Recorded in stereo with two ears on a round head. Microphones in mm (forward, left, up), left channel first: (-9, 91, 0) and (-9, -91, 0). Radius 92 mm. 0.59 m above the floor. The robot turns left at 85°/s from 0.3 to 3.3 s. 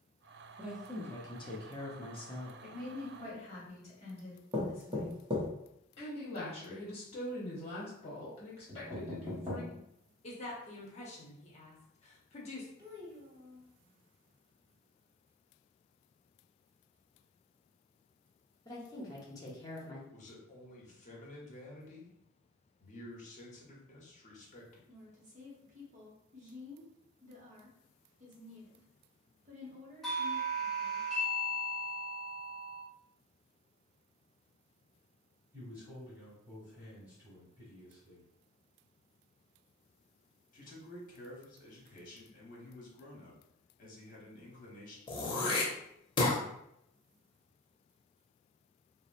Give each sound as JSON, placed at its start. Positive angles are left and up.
{"t": 0.6, "sound": "a woman speaking", "azimuth_deg": -165, "distance_m": 0.7}
{"t": 2.6, "sound": "a woman speaking", "azimuth_deg": -165, "distance_m": 1.7}
{"t": 4.5, "sound": "knocking", "side_deg": -25, "distance_m": 0.7}
{"t": 6.0, "sound": "a woman speaking", "side_deg": 30, "distance_m": 1.1}
{"t": 8.7, "sound": "knocking", "side_deg": -20, "distance_m": 1.3}
{"t": 10.2, "sound": "a woman speaking", "side_deg": 35, "distance_m": 0.8}
{"t": 12.8, "sound": "a child speaking", "side_deg": -15, "distance_m": 1.2}
{"t": 18.6, "sound": "a woman speaking", "side_deg": 20, "distance_m": 0.9}
{"t": 20.1, "sound": "a man speaking", "side_deg": 35, "distance_m": 0.9}
{"t": 24.9, "sound": "a woman speaking", "side_deg": -35, "distance_m": 0.9}
{"t": 30.0, "sound": "a doorbell", "side_deg": 0, "distance_m": 1.0}
{"t": 35.5, "sound": "a man speaking", "side_deg": -10, "distance_m": 1.7}
{"t": 40.5, "sound": "a man speaking", "side_deg": 40, "distance_m": 1.2}
{"t": 45.1, "sound": "throat clearing", "side_deg": 25, "distance_m": 0.6}